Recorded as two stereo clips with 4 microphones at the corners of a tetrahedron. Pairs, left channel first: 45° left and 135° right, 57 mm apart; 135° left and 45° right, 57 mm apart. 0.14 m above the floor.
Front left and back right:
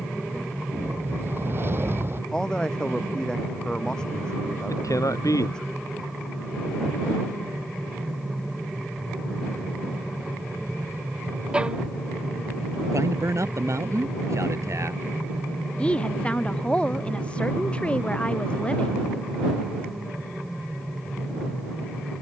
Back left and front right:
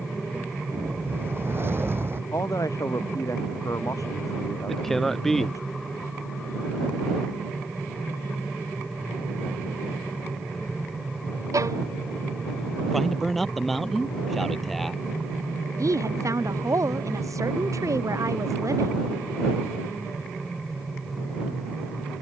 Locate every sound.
0.7 s a whoosh: 90° right
2.3 s a man speaking: 125° left
4.7 s a man speaking: 55° left
11.5 s a violin: 60° right
12.9 s a man speaking: 135° right
15.8 s a woman speaking: 20° right